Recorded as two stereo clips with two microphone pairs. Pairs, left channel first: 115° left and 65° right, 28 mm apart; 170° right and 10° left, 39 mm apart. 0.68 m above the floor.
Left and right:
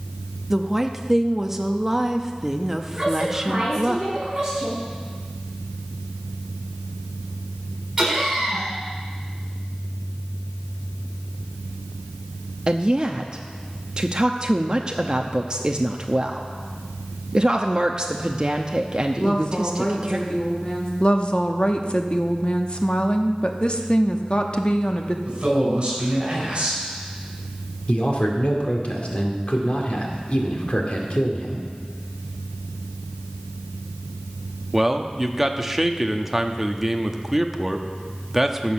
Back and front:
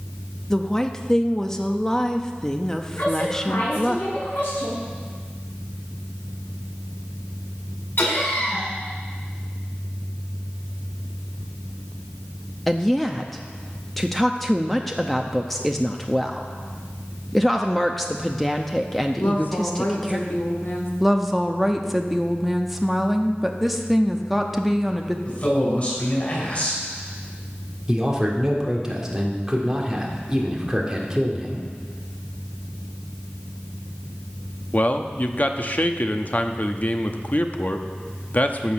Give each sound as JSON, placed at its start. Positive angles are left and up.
{"t": 0.5, "sound": "a woman speaking", "azimuth_deg": -115, "distance_m": 0.7}
{"t": 3.0, "sound": "a woman speaking", "azimuth_deg": -140, "distance_m": 5.5}
{"t": 8.0, "sound": "laughter", "azimuth_deg": -145, "distance_m": 6.0}
{"t": 12.7, "sound": "a woman speaking", "azimuth_deg": -80, "distance_m": 0.6}
{"t": 19.2, "sound": "a woman speaking", "azimuth_deg": 165, "distance_m": 2.0}
{"t": 21.0, "sound": "a woman speaking", "azimuth_deg": 95, "distance_m": 0.9}
{"t": 25.2, "sound": "a man speaking", "azimuth_deg": -115, "distance_m": 5.5}
{"t": 27.9, "sound": "a man speaking", "azimuth_deg": 85, "distance_m": 2.0}
{"t": 34.7, "sound": "a man speaking", "azimuth_deg": -145, "distance_m": 0.8}